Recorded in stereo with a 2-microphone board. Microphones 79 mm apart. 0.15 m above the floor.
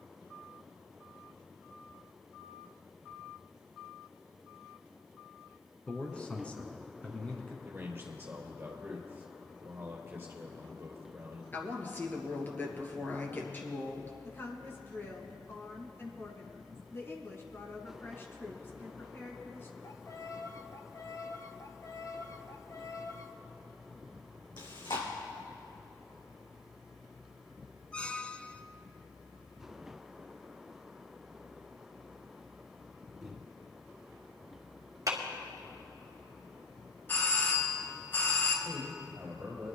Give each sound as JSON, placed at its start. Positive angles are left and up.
{"t": 5.9, "sound": "a man speaking", "side_deg": 15, "distance_m": 1.9}
{"t": 7.6, "sound": "a man speaking", "side_deg": -25, "distance_m": 3.0}
{"t": 11.5, "sound": "a woman speaking", "side_deg": 25, "distance_m": 2.5}
{"t": 14.2, "sound": "a woman speaking", "side_deg": 30, "distance_m": 1.6}
{"t": 19.8, "sound": "a violin", "side_deg": 45, "distance_m": 0.8}
{"t": 24.6, "sound": "chewing", "side_deg": 75, "distance_m": 4.0}
{"t": 27.9, "sound": "a squeak", "side_deg": 15, "distance_m": 0.6}
{"t": 33.2, "sound": "a microwave", "side_deg": 0, "distance_m": 2.0}
{"t": 35.1, "sound": "a clap", "side_deg": -45, "distance_m": 1.8}
{"t": 37.1, "sound": "a doorbell", "side_deg": 30, "distance_m": 2.5}
{"t": 38.6, "sound": "a man speaking", "side_deg": -25, "distance_m": 3.0}